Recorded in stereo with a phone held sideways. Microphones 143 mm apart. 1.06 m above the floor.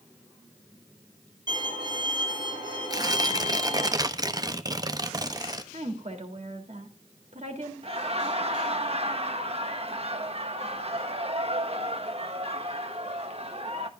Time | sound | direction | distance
1.5 | a violin | 30° right (ahead or behind) | 9.5 m
2.9 | tearing paper | 25° right (ahead or behind) | 0.8 m
5.7 | a woman speaking | 55° right (ahead or behind) | 3.5 m
7.8 | laughter | 45° right (ahead or behind) | 1.4 m